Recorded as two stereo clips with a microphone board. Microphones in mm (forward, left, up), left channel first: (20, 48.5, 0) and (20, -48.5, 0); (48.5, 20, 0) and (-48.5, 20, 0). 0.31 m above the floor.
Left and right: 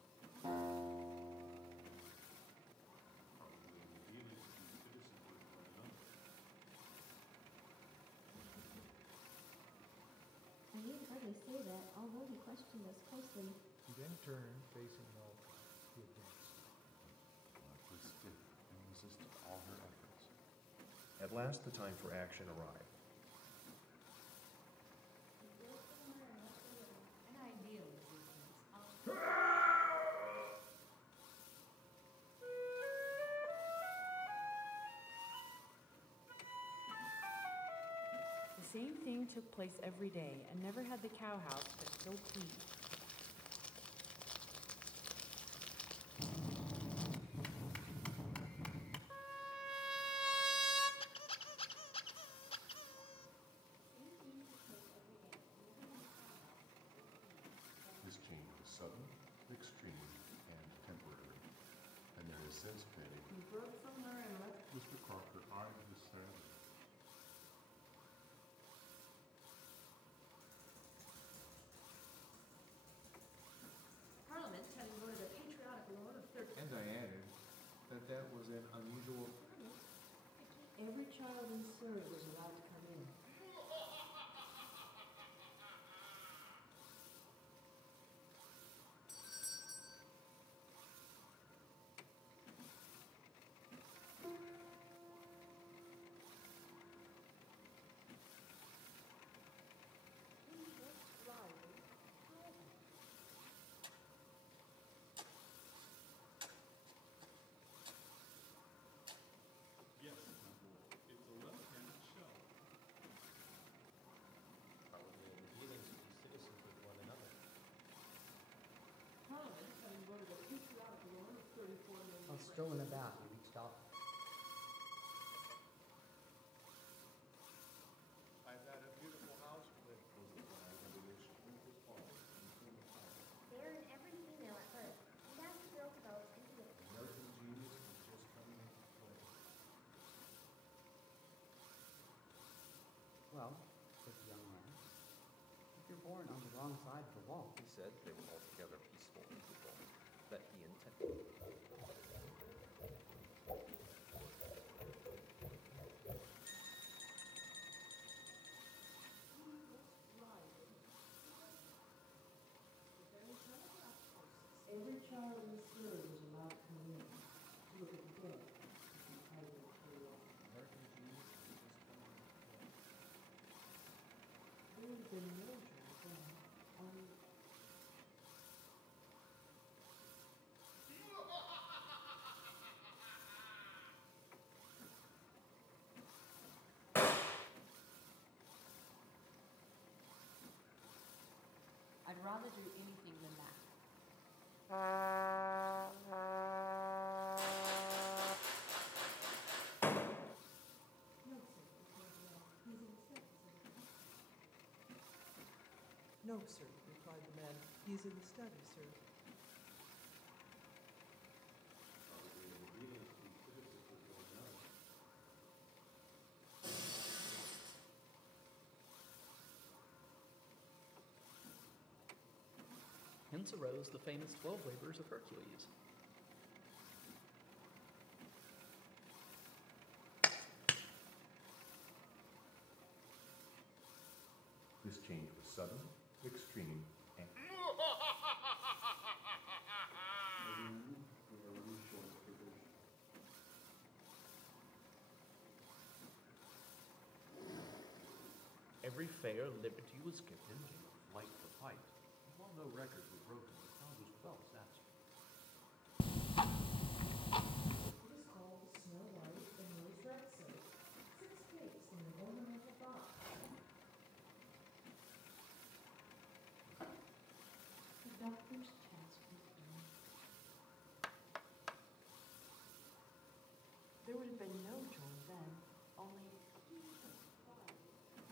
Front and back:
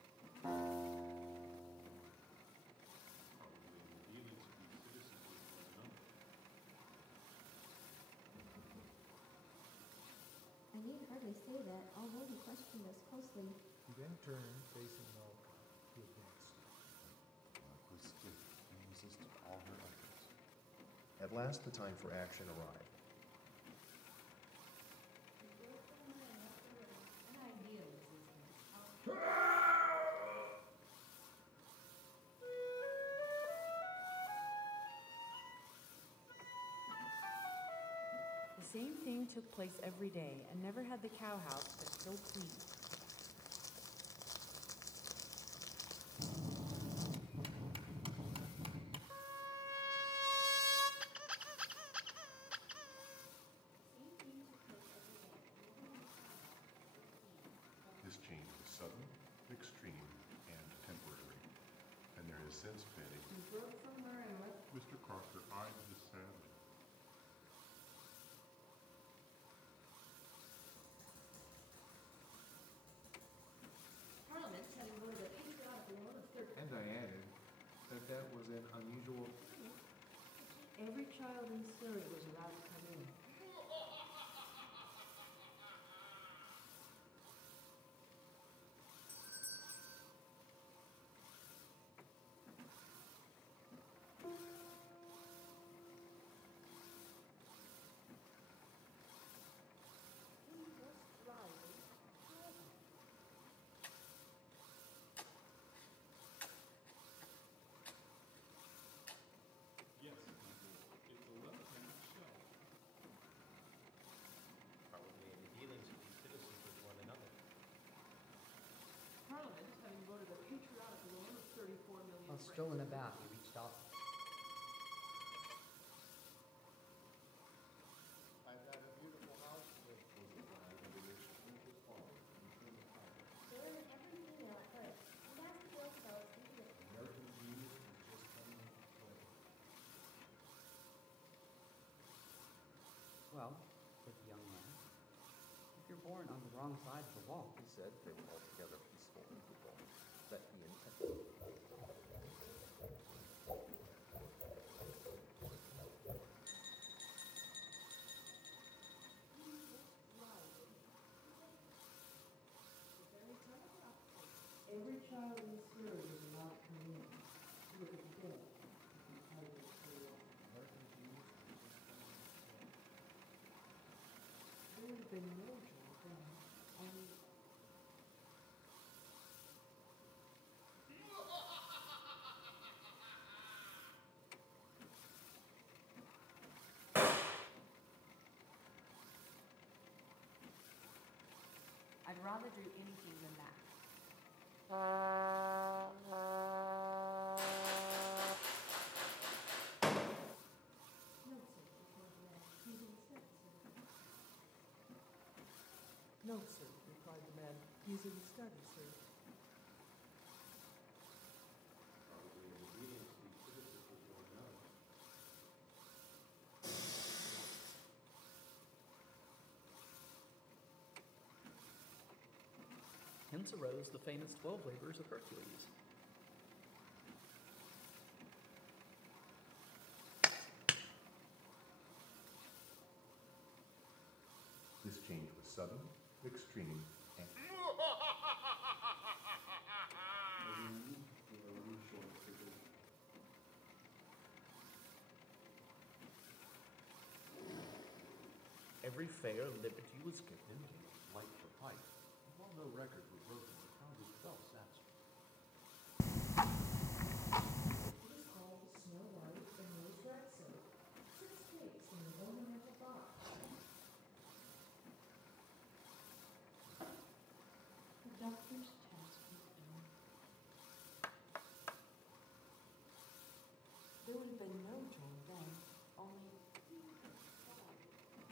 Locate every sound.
0.4 s a guitar: 125° right, 8 m
3.4 s a man speaking: 145° left, 3 m
8.3 s knocking: 155° left, 4 m
10.7 s a woman speaking: 50° right, 2.5 m
13.9 s a man speaking: 150° right, 1.1 m
17.0 s a man speaking: 15° left, 1.3 m
21.2 s a man speaking: 35° right, 1.2 m
25.4 s a woman speaking: 140° left, 6 m
27.3 s a woman speaking: 175° right, 3.5 m
29.1 s a scream: 165° left, 4.5 m
32.4 s a flute: 30° right, 2 m
38.6 s a woman speaking: 40° left, 1.0 m
41.5 s crumpling: 20° left, 0.6 m
46.2 s a bell: 170° left, 1.2 m
49.1 s a trumpet: 165° right, 1.8 m
51.0 s a squeak: 100° left, 0.7 m
53.8 s a woman speaking: 165° right, 8.5 m
58.0 s a man speaking: 105° right, 2 m
63.3 s a woman speaking: straight behind, 3 m
64.7 s a man speaking: 105° right, 2.5 m
70.4 s typing on a keyboard: 150° right, 9 m
74.3 s a woman speaking: 170° left, 3.5 m
76.6 s a man speaking: 60° right, 2.5 m
79.4 s a woman speaking: 160° left, 3.5 m
80.8 s a woman speaking: 105° right, 3 m
83.3 s laughter: 145° right, 5 m
89.1 s a doorbell: 170° right, 1.3 m
94.2 s a piano: 50° right, 2.5 m
100.5 s a woman speaking: 140° right, 1.6 m
103.8 s breathing: 75° right, 1.4 m
110.0 s a man speaking: straight behind, 4 m
114.9 s a man speaking: 110° left, 1.9 m
119.3 s a woman speaking: 105° right, 2.5 m
122.3 s a man speaking: 75° right, 1.4 m
123.9 s a violin: 90° left, 1.2 m
128.4 s a man speaking: 5° left, 1.7 m
130.1 s a man speaking: 175° left, 7 m
133.5 s a woman speaking: 10° right, 2 m
136.7 s a man speaking: 160° right, 7 m
143.3 s a man speaking: 75° left, 1.4 m
147.6 s a man speaking: 5° right, 1.2 m
151.0 s scissors: 55° left, 1.4 m
156.4 s tapping: 135° left, 6.5 m
159.3 s a woman speaking: 140° right, 3.5 m
164.7 s a woman speaking: 145° right, 6.5 m
170.3 s a man speaking: 170° right, 5 m
174.7 s a woman speaking: 105° right, 4.5 m
180.9 s laughter: 155° left, 5.5 m
186.9 s a gunshot: 135° left, 1.3 m
192.1 s a woman speaking: 60° right, 1.9 m
194.7 s a trumpet: 145° left, 0.6 m
197.4 s a rattle: 150° right, 9.5 m
199.8 s a door slam: 85° left, 0.5 m
201.2 s a woman speaking: 160° left, 3.5 m
206.2 s a woman speaking: 10° right, 1.6 m
212.1 s a man speaking: 145° left, 4.5 m
216.6 s breaking glass: 50° right, 2.5 m
223.3 s a man speaking: 35° right, 1.0 m
230.2 s a clap: 130° left, 0.7 m
234.8 s a man speaking: 145° left, 1.4 m
237.4 s laughter: 145° left, 1.0 m
240.4 s a man speaking: 175° left, 8.5 m
247.3 s a whoosh: 45° left, 0.9 m
248.8 s a man speaking: 35° right, 1.0 m
250.5 s a man speaking: 155° right, 2 m
256.0 s ticking: 60° left, 0.5 m
258.0 s a woman speaking: 175° left, 7 m
263.1 s a zipper: 160° left, 2 m
266.7 s a thud: 165° left, 9 m
268.0 s a woman speaking: 145° right, 7 m
271.0 s knocking: straight ahead, 0.6 m
274.0 s a woman speaking: 15° right, 2.5 m
276.6 s a woman speaking: 175° left, 7 m